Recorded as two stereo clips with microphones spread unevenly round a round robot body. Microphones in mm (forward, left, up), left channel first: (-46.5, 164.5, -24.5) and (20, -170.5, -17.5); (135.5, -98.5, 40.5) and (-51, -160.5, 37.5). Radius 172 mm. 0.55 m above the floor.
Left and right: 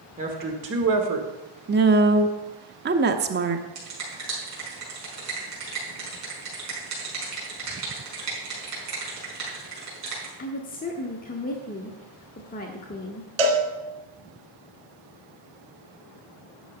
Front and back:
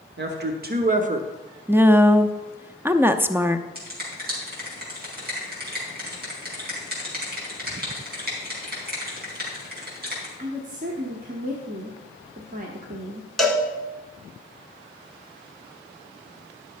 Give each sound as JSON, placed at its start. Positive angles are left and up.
{"t": 0.2, "sound": "a woman speaking", "azimuth_deg": -145, "distance_m": 1.2}
{"t": 1.7, "sound": "a woman speaking", "azimuth_deg": -95, "distance_m": 0.7}
{"t": 3.8, "sound": "a finger snap", "azimuth_deg": -125, "distance_m": 5.0}
{"t": 10.4, "sound": "a woman speaking", "azimuth_deg": 160, "distance_m": 0.9}
{"t": 13.4, "sound": "a cowbell", "azimuth_deg": -70, "distance_m": 1.9}